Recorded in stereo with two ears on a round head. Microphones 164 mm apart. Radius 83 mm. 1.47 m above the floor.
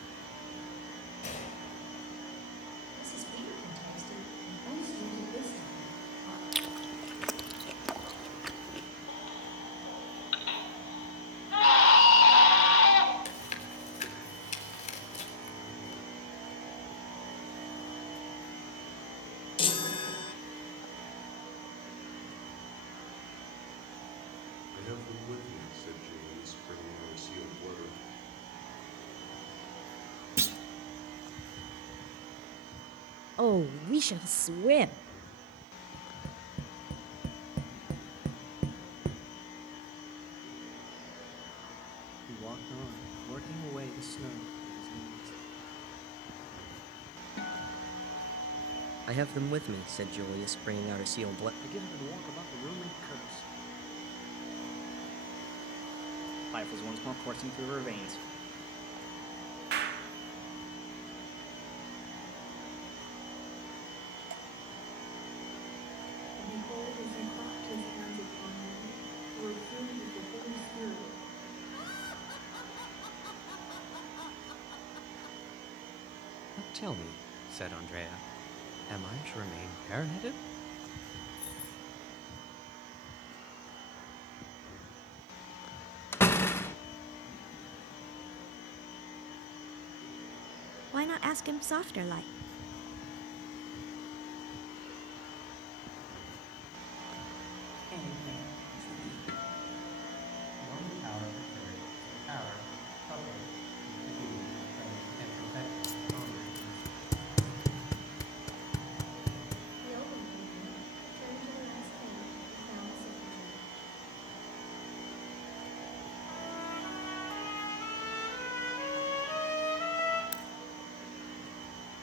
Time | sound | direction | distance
1.2 | a gunshot | 40° left (ahead or behind) | 1.9 m
3.0 | a woman speaking | 70° right (ahead or behind) | 7.5 m
4.7 | a woman speaking | 10° right (ahead or behind) | 7 m
6.5 | chewing | centre (ahead or behind) | 1.7 m
9.1 | a baby crying | 85° left | 4 m
13.2 | chewing | 40° left (ahead or behind) | 3.5 m
19.6 | a chime | 30° left (ahead or behind) | 1.2 m
24.7 | a man speaking | 55° right (ahead or behind) | 5 m
30.4 | a clunk | 15° right (ahead or behind) | 0.8 m
33.4 | a woman speaking | 50° right (ahead or behind) | 0.5 m
35.9 | tapping | 45° right (ahead or behind) | 0.7 m
42.3 | a man speaking | centre (ahead or behind) | 1.7 m
47.4 | a guitar | 70° left (ahead or behind) | 1.7 m
49.1 | a man speaking | 60° right (ahead or behind) | 0.5 m
51.6 | a man speaking | 5° left (ahead or behind) | 1.9 m
56.5 | a man speaking | 5° right (ahead or behind) | 1.7 m
59.7 | a clap | 60° right (ahead or behind) | 1.9 m
64.3 | dripping | 70° right (ahead or behind) | 2 m
66.4 | a woman speaking | 10° right (ahead or behind) | 5.5 m
71.7 | laughter | 25° left (ahead or behind) | 4 m
76.6 | a man speaking | 5° right (ahead or behind) | 0.6 m
81.4 | keys jangling | 65° left (ahead or behind) | 1.3 m
86.1 | a door slam | 15° left (ahead or behind) | 0.9 m
90.9 | a woman speaking | 60° right (ahead or behind) | 0.5 m
97.9 | a woman speaking | 5° right (ahead or behind) | 4 m
99.3 | a guitar | 60° left (ahead or behind) | 1.8 m
100.6 | a man speaking | 10° right (ahead or behind) | 8.5 m
105.8 | tape being pulled | 20° left (ahead or behind) | 1.2 m
109.8 | a woman speaking | 45° right (ahead or behind) | 6 m
116.3 | a trumpet | 15° left (ahead or behind) | 7.5 m
120.3 | a crack | 60° left (ahead or behind) | 1.8 m